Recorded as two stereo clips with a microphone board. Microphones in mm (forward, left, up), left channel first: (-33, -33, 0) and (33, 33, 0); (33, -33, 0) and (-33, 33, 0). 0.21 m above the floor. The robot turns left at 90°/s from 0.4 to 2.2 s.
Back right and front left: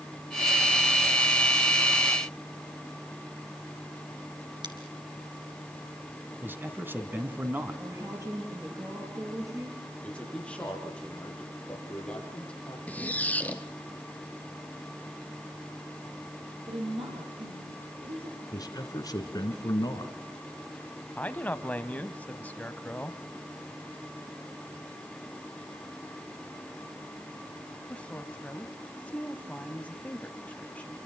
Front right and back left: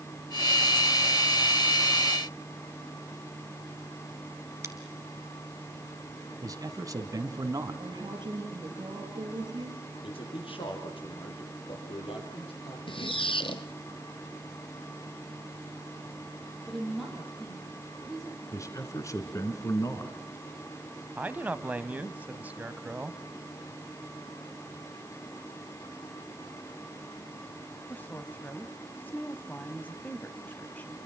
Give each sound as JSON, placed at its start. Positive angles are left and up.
{"t": 4.6, "sound": "scissors", "azimuth_deg": 80, "distance_m": 2.0}
{"t": 6.4, "sound": "a man speaking", "azimuth_deg": 105, "distance_m": 2.0}
{"t": 7.8, "sound": "a woman speaking", "azimuth_deg": 100, "distance_m": 5.5}
{"t": 10.0, "sound": "a man speaking", "azimuth_deg": -60, "distance_m": 6.0}
{"t": 12.9, "sound": "a squeak", "azimuth_deg": -60, "distance_m": 1.0}
{"t": 16.7, "sound": "a woman speaking", "azimuth_deg": 45, "distance_m": 6.0}
{"t": 18.5, "sound": "a man speaking", "azimuth_deg": -95, "distance_m": 3.0}
{"t": 21.2, "sound": "a man speaking", "azimuth_deg": 175, "distance_m": 1.0}
{"t": 27.9, "sound": "a woman speaking", "azimuth_deg": -80, "distance_m": 1.3}